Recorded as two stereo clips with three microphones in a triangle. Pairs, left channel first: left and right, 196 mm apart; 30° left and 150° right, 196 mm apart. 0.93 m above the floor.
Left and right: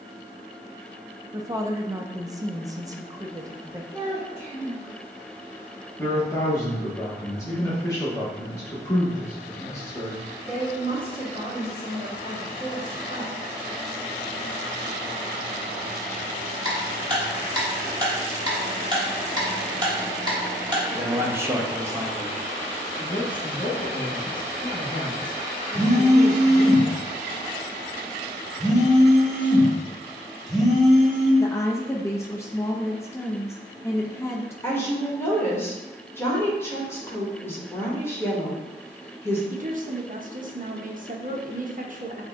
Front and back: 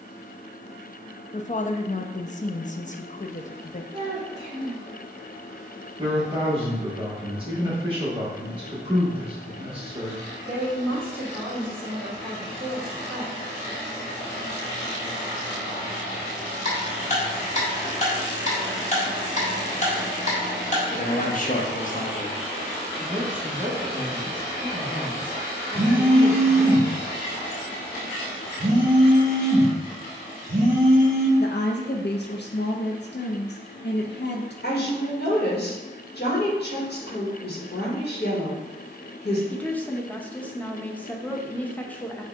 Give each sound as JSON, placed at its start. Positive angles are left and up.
{"t": 1.3, "sound": "a woman speaking", "azimuth_deg": -20, "distance_m": 0.5}
{"t": 3.9, "sound": "a child speaking", "azimuth_deg": 140, "distance_m": 1.7}
{"t": 6.0, "sound": "a man speaking", "azimuth_deg": 160, "distance_m": 1.1}
{"t": 10.4, "sound": "a woman speaking", "azimuth_deg": 130, "distance_m": 2.0}
{"t": 16.6, "sound": "ticking", "azimuth_deg": -25, "distance_m": 1.6}
{"t": 20.9, "sound": "a man speaking", "azimuth_deg": -15, "distance_m": 0.9}
{"t": 23.0, "sound": "a man speaking", "azimuth_deg": 135, "distance_m": 1.0}
{"t": 25.7, "sound": "a phone buzzing", "azimuth_deg": 180, "distance_m": 1.2}
{"t": 31.4, "sound": "a woman speaking", "azimuth_deg": 20, "distance_m": 0.5}
{"t": 34.6, "sound": "a woman speaking", "azimuth_deg": 15, "distance_m": 1.4}
{"t": 39.5, "sound": "a woman speaking", "azimuth_deg": -50, "distance_m": 0.7}